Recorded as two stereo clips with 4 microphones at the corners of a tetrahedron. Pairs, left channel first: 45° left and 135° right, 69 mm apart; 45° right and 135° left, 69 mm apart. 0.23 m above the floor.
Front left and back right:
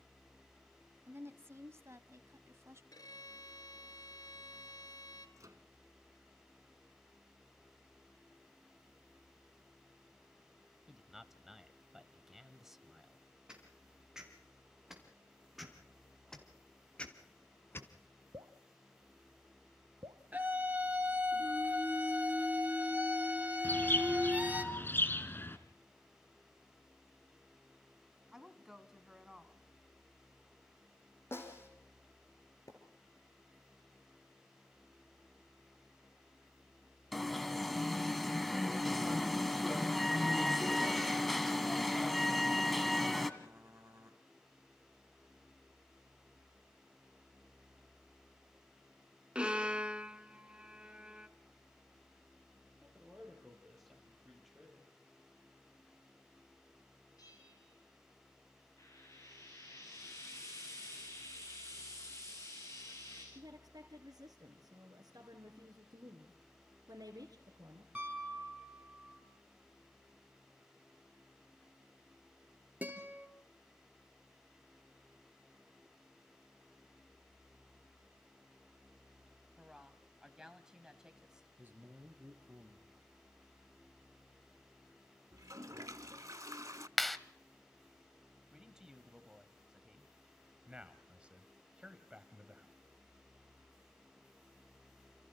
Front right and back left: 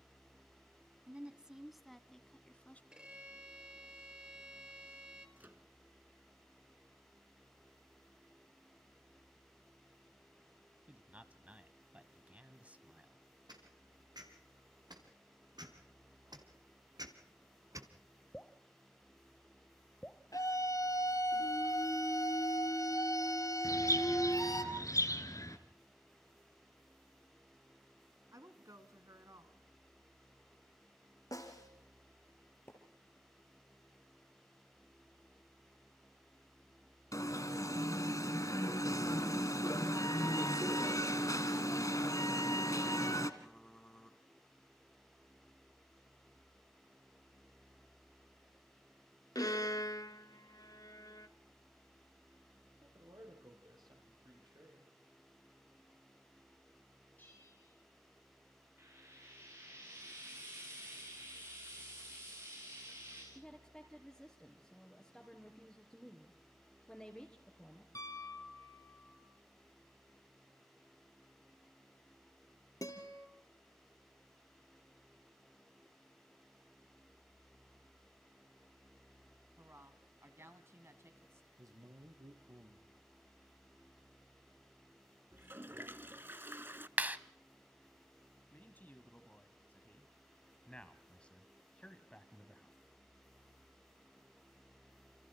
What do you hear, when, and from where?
1.1 s a woman speaking: 165° right, 1.2 m; by 2.8 s 105° right, 1.5 m
2.9 s a violin: 60° left, 1.8 m
5.4 s a microwave: 160° right, 1.9 m
10.9 s a man speaking: 145° left, 1.0 m
13.5 s footsteps: 145° left, 6.5 m; by 17.9 s 95° left, 2 m
18.3 s dripping: 120° right, 0.6 m
20.3 s a scream: 70° right, 4 m
23.6 s a bird: 10° right, 1.5 m
28.3 s a woman speaking: 140° left, 1.8 m
31.3 s a snare drum: 10° right, 3.5 m
32.7 s a splash: 15° left, 4.5 m
37.1 s an alarm: 45° right, 1.5 m
43.4 s typing on a keyboard: 120° right, 1.9 m
49.4 s a violin: 65° right, 0.6 m
52.8 s a man speaking: 135° left, 7 m
57.2 s a bell: 20° left, 10 m
58.8 s frying: 85° left, 6.5 m
63.4 s a woman speaking: 125° right, 3 m
68.0 s a piano: 70° right, 3 m
72.8 s a guitar: 70° right, 3 m
79.6 s a woman speaking: 150° left, 1.9 m
81.6 s a man speaking: 165° left, 3.5 m
85.3 s a toilet flushing: 170° right, 0.6 m
87.0 s a clap: 125° left, 0.8 m
88.5 s a man speaking: 65° right, 1.7 m
90.7 s a man speaking: 90° right, 1.6 m